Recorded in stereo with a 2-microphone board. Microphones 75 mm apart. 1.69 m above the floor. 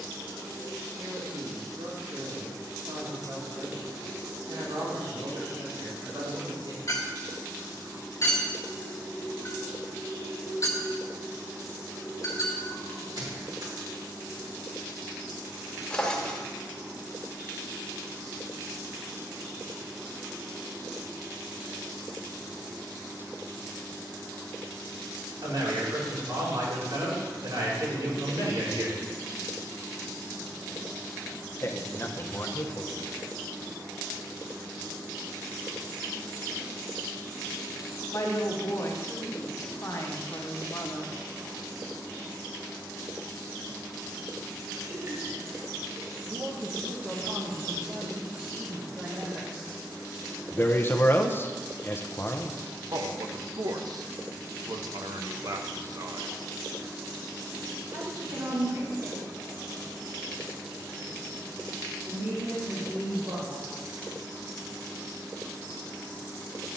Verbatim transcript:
And now your Christmas mom, Michael Stone, and I have taken you from many a year. There's nothing more hateful to me. Mighty old boy, please, crying for his mother. What is it upon the dynamics? Bury somewhere else? Ask quarrels? Oh, but of course. Was irony last aside. How did you get on with things? The media is being busted.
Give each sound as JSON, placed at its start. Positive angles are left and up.
{"t": 1.0, "sound": "a man speaking", "side_deg": -75, "distance_m": 2.5}
{"t": 6.9, "sound": "a clink", "side_deg": 45, "distance_m": 1.3}
{"t": 13.2, "sound": "a squeak", "side_deg": -60, "distance_m": 3.5}
{"t": 15.9, "sound": "a drawer", "side_deg": 15, "distance_m": 1.5}
{"t": 25.4, "sound": "a man speaking", "side_deg": -65, "distance_m": 4.5}
{"t": 31.6, "sound": "a man speaking", "side_deg": 40, "distance_m": 1.1}
{"t": 38.1, "sound": "a woman speaking", "side_deg": 40, "distance_m": 1.4}
{"t": 44.8, "sound": "a splash", "side_deg": -40, "distance_m": 1.4}
{"t": 46.3, "sound": "a man speaking", "side_deg": -30, "distance_m": 1.3}
{"t": 50.5, "sound": "a man speaking", "side_deg": 30, "distance_m": 0.7}
{"t": 52.9, "sound": "a man speaking", "side_deg": -60, "distance_m": 0.9}
{"t": 57.9, "sound": "a woman speaking", "side_deg": -50, "distance_m": 1.8}
{"t": 62.0, "sound": "a woman speaking", "side_deg": -70, "distance_m": 3.0}